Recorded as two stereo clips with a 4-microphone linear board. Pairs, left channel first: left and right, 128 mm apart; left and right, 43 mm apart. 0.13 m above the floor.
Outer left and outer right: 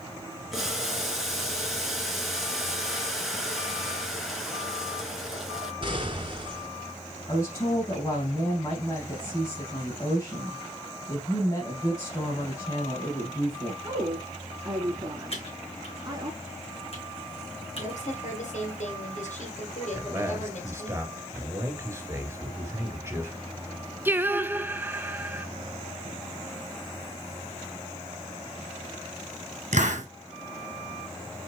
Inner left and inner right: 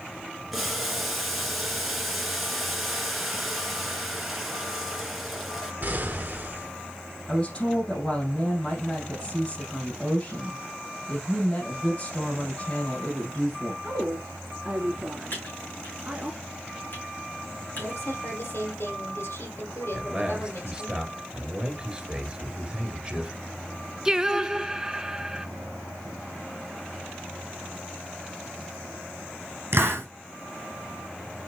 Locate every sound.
0.5 s boiling: centre (ahead or behind), 1.9 m
5.8 s an explosion: 40° right (ahead or behind), 1.3 m
7.3 s a woman speaking: 25° left (ahead or behind), 3.5 m
13.8 s a woman speaking: 30° right (ahead or behind), 1.3 m
15.3 s typing on a keyboard: 50° left (ahead or behind), 2.5 m
17.8 s a woman speaking: 65° left (ahead or behind), 3 m
19.9 s a man speaking: 20° right (ahead or behind), 1.7 m
24.1 s singing: 15° right (ahead or behind), 0.5 m
29.7 s a hiss: 65° right (ahead or behind), 1.4 m